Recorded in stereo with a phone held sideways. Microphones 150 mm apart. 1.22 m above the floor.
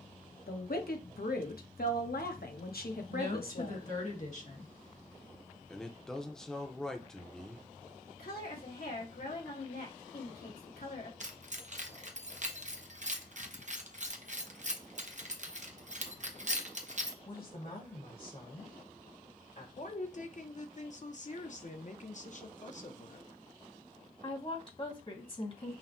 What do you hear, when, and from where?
0.5 s a woman speaking: 85° left, 1.0 m
3.1 s a woman speaking: 60° left (ahead or behind), 1.6 m
5.7 s a man speaking: 5° left (ahead or behind), 0.7 m
8.2 s a woman speaking: 80° left, 1.8 m
11.2 s keys jangling: 55° right (ahead or behind), 0.6 m
17.2 s a woman speaking: 70° left (ahead or behind), 2.0 m
19.8 s a woman speaking: 55° left (ahead or behind), 0.7 m
24.2 s a woman speaking: 35° left (ahead or behind), 1.1 m